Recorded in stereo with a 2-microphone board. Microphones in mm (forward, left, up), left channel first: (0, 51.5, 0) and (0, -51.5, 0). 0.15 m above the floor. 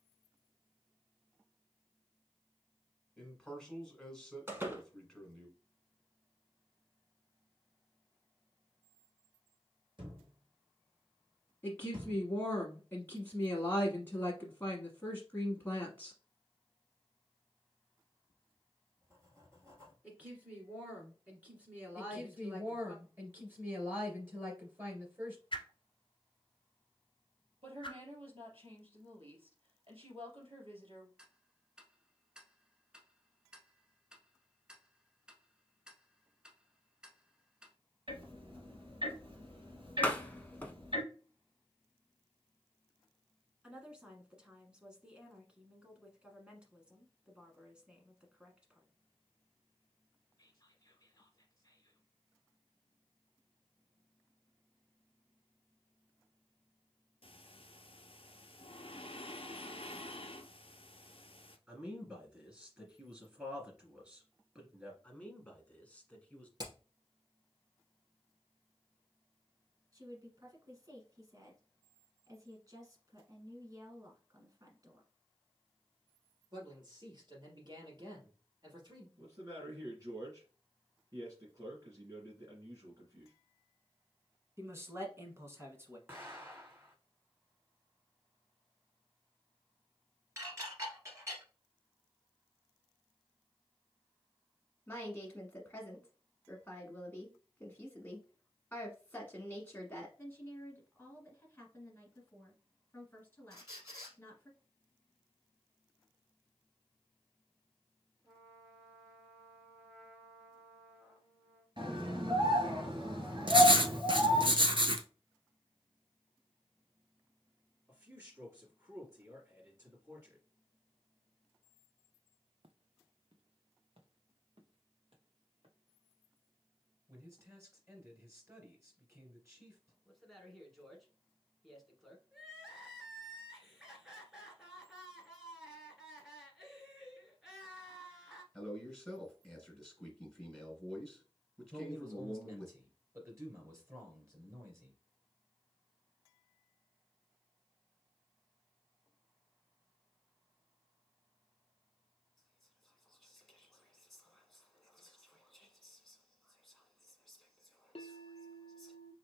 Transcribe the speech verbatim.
In parcels as set forth, returned the It keeps me warm and keeps me alive until I can find the first green plants. It keeps me warm and keeps me alive. It keeps me warm and keeps me alive until I can find the first. But her manner was not changed in the least, and she welcomed her visitor. Another sign of the times was the anarchy mingled with governmentalism, the barbarous name of the correct part. I mean by this that he was a father to us, but no, I mean by this that he was... She would be perfectly safe, he said, as he had just put a new Yale lock on the front door. Fluttling ceased and then began again, and for three... What's the matter here, George? He asked the clerk as he noted the unusual confusion. We must let impulse have its way. My engagements at present, replied Willoughby, confusedly, are of such a nature that... Then she narrated all that had happened the night before, from first to last, not for... A few strokes of cruelty are added to the portrait. When his tasks ended, his studies became the chief... What's the matter here, George? He asked the clerk. Hello yourself, answered a squeaking female voice, which came from a woman with... But the Duma was thronged and noisy.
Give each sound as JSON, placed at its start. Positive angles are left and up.
{"t": 3.2, "sound": "a man speaking", "side_deg": 5, "distance_m": 1.6}
{"t": 4.5, "sound": "a door slam", "side_deg": -20, "distance_m": 1.0}
{"t": 10.0, "sound": "a thud", "side_deg": -50, "distance_m": 2.5}
{"t": 11.6, "sound": "a woman speaking", "side_deg": 20, "distance_m": 1.1}
{"t": 18.3, "sound": "writing", "side_deg": -30, "distance_m": 1.4}
{"t": 20.0, "sound": "a woman speaking", "side_deg": -15, "distance_m": 1.8}
{"t": 21.9, "sound": "a woman speaking", "side_deg": -20, "distance_m": 2.0}
{"t": 25.5, "sound": "a whoosh", "side_deg": 55, "distance_m": 1.2}
{"t": 27.6, "sound": "a woman speaking", "side_deg": -60, "distance_m": 3.0}
{"t": 31.2, "sound": "ticking", "side_deg": -10, "distance_m": 0.7}
{"t": 38.1, "sound": "ticking", "side_deg": -55, "distance_m": 3.0}
{"t": 40.0, "sound": "a door slam", "side_deg": 15, "distance_m": 0.8}
{"t": 43.6, "sound": "a woman speaking", "side_deg": -10, "distance_m": 1.2}
{"t": 50.4, "sound": "whispering", "side_deg": 30, "distance_m": 1.9}
{"t": 57.2, "sound": "breathing", "side_deg": 75, "distance_m": 0.7}
{"t": 61.7, "sound": "a man speaking", "side_deg": -10, "distance_m": 2.5}
{"t": 65.0, "sound": "a man speaking", "side_deg": 15, "distance_m": 1.2}
{"t": 66.6, "sound": "hammering", "side_deg": -40, "distance_m": 1.9}
{"t": 69.9, "sound": "a woman speaking", "side_deg": -35, "distance_m": 1.4}
{"t": 76.5, "sound": "a man speaking", "side_deg": -45, "distance_m": 2.5}
{"t": 79.2, "sound": "a man speaking", "side_deg": -35, "distance_m": 2.5}
{"t": 84.6, "sound": "a man speaking", "side_deg": -25, "distance_m": 1.2}
{"t": 86.1, "sound": "an explosion", "side_deg": -25, "distance_m": 1.7}
{"t": 90.4, "sound": "dishes clattering", "side_deg": -30, "distance_m": 1.6}
{"t": 94.9, "sound": "a woman speaking", "side_deg": 15, "distance_m": 1.1}
{"t": 100.2, "sound": "a woman speaking", "side_deg": 20, "distance_m": 1.5}
{"t": 103.5, "sound": "a squeak", "side_deg": -25, "distance_m": 2.5}
{"t": 108.2, "sound": "a trumpet", "side_deg": -30, "distance_m": 2.0}
{"t": 111.8, "sound": "a scream", "side_deg": -55, "distance_m": 2.0}
{"t": 113.5, "sound": "writing", "side_deg": -60, "distance_m": 0.7}
{"t": 117.9, "sound": "a man speaking", "side_deg": -30, "distance_m": 1.8}
{"t": 122.6, "sound": "footsteps", "side_deg": -65, "distance_m": 0.7}
{"t": 127.1, "sound": "a man speaking", "side_deg": -30, "distance_m": 2.0}
{"t": 130.1, "sound": "a man speaking", "side_deg": 0, "distance_m": 1.4}
{"t": 132.3, "sound": "crying", "side_deg": -5, "distance_m": 1.3}
{"t": 138.5, "sound": "a man speaking", "side_deg": 0, "distance_m": 1.6}
{"t": 141.7, "sound": "a man speaking", "side_deg": -30, "distance_m": 2.0}
{"t": 152.4, "sound": "whispering", "side_deg": 5, "distance_m": 1.2}
{"t": 157.9, "sound": "a bell", "side_deg": 70, "distance_m": 0.7}